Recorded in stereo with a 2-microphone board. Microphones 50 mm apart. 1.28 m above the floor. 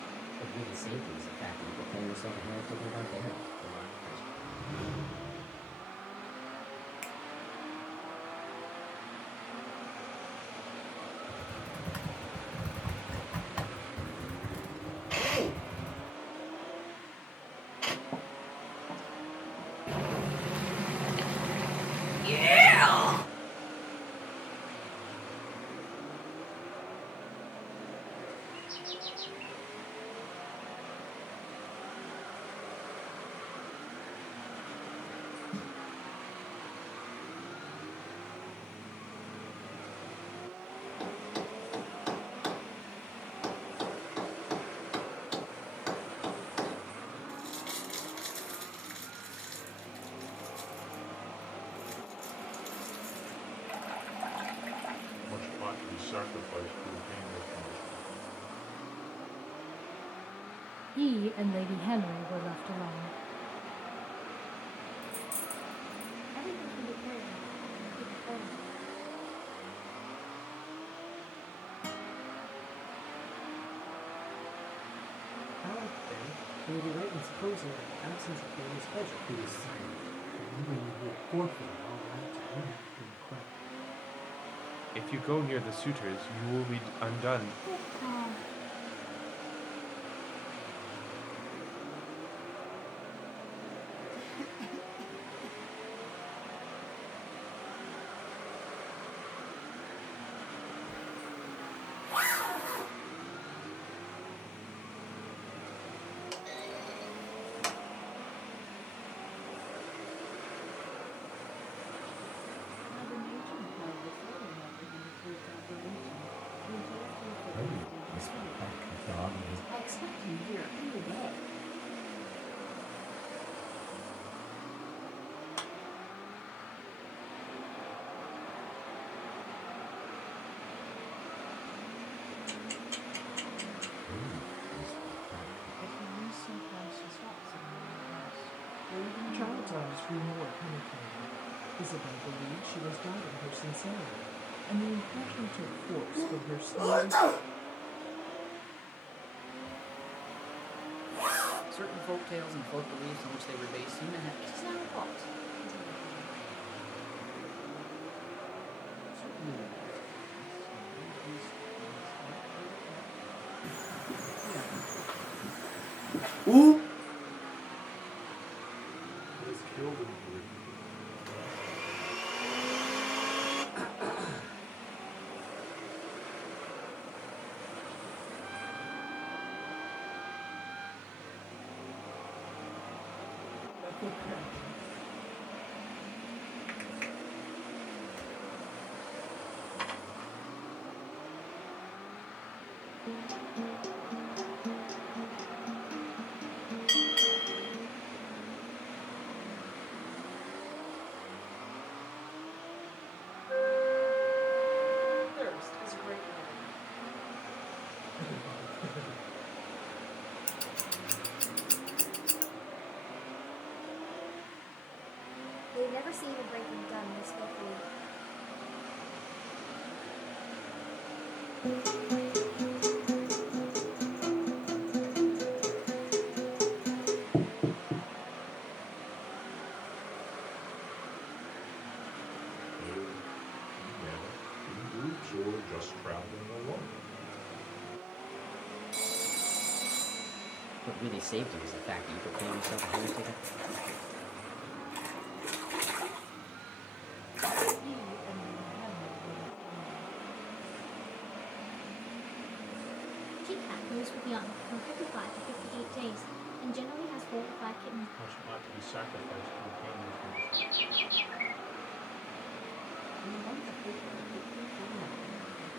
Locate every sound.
0.4 s a man speaking: 50° left (ahead or behind), 1.8 m; by 4.2 s 20° right (ahead or behind), 1.8 m
4.3 s a whoosh: 25° left (ahead or behind), 2.5 m
7.0 s a finger snap: 15° right (ahead or behind), 0.8 m
11.3 s typing on a keyboard: 25° right (ahead or behind), 2 m
15.1 s a drill: 15° left (ahead or behind), 2 m
18.0 s footsteps: 5° right (ahead or behind), 1.3 m; by 19.8 s 10° left (ahead or behind), 1.8 m
19.9 s boiling: 25° right (ahead or behind), 0.6 m
22.2 s a shout: 25° left (ahead or behind), 0.6 m
28.5 s a bird: 25° right (ahead or behind), 0.9 m
35.5 s a snare drum: 35° left (ahead or behind), 0.9 m
41.0 s a thud: 15° left (ahead or behind), 1.7 m
47.3 s crumpling: 10° left (ahead or behind), 2.5 m
53.6 s dripping: 35° right (ahead or behind), 2 m
55.3 s a man speaking: 20° right (ahead or behind), 1.1 m
61.0 s a woman speaking: 35° right (ahead or behind), 0.5 m
65.0 s keys jangling: 65° left (ahead or behind), 1.0 m
66.3 s a woman speaking: 35° right (ahead or behind), 0.7 m
71.8 s a guitar: 35° left (ahead or behind), 1.1 m
75.6 s a man speaking: 35° left (ahead or behind), 0.7 m
79.3 s a man speaking: 40° right (ahead or behind), 1.2 m
85.0 s a man speaking: 15° left (ahead or behind), 0.6 m
87.6 s a child speaking: 80° left, 0.8 m
94.2 s a cough: centre (ahead or behind), 2 m
100.9 s a zipper: 40° left (ahead or behind), 1.0 m
106.3 s a clunk: centre (ahead or behind), 1.3 m
112.9 s a woman speaking: 35° left (ahead or behind), 1.0 m
117.5 s a man speaking: 60° right (ahead or behind), 1.2 m
119.7 s a woman speaking: 35° left (ahead or behind), 1.5 m
125.6 s a clap: 75° left (ahead or behind), 1.1 m
132.5 s ticking: 75° right (ahead or behind), 0.9 m
134.1 s a man speaking: 30° right (ahead or behind), 1.7 m
135.8 s a woman speaking: 15° left (ahead or behind), 1.6 m
139.3 s a woman speaking: 40° right (ahead or behind), 0.7 m
146.2 s a sneeze: 90° left, 0.6 m
149.7 s a zipper: 45° right (ahead or behind), 1.0 m
151.7 s a man speaking: centre (ahead or behind), 0.8 m
154.4 s a woman speaking: 10° left (ahead or behind), 2 m
159.1 s a man speaking: 10° right (ahead or behind), 2 m
163.6 s a bird: 40° left (ahead or behind), 1.3 m
169.4 s a man speaking: 45° right (ahead or behind), 1.3 m
171.2 s a blender: 5° right (ahead or behind), 1.8 m
173.8 s throat clearing: 15° left (ahead or behind), 1.9 m
178.4 s a trumpet: 15° right (ahead or behind), 0.6 m
183.8 s a crack: 35° right (ahead or behind), 1.6 m
189.8 s dishes clattering: 20° right (ahead or behind), 0.7 m
193.1 s a guitar: 25° right (ahead or behind), 0.7 m
196.9 s a bell: 15° left (ahead or behind), 1.6 m
203.5 s a flute: 70° left (ahead or behind), 0.6 m
205.3 s a woman speaking: 20° left (ahead or behind), 2 m
208.2 s laughter: 80° left, 0.9 m
210.5 s scissors: 20° left (ahead or behind), 0.6 m
215.7 s a woman speaking: 65° left (ahead or behind), 0.8 m
221.6 s a guitar: 40° left (ahead or behind), 1.7 m
227.3 s knocking: 75° left (ahead or behind), 0.7 m
232.8 s a man speaking: 15° right (ahead or behind), 1.7 m
238.9 s a phone ringing: 10° right (ahead or behind), 0.9 m
240.9 s a man speaking: 20° right (ahead or behind), 0.6 m
242.3 s a splash: 45° right (ahead or behind), 0.9 m
247.8 s a woman speaking: 35° left (ahead or behind), 1.4 m
253.4 s a woman speaking: 15° left (ahead or behind), 1.3 m
258.2 s a man speaking: centre (ahead or behind), 1.9 m
260.3 s a bird: 55° left (ahead or behind), 0.5 m
263.2 s a man speaking: 70° right (ahead or behind), 1.3 m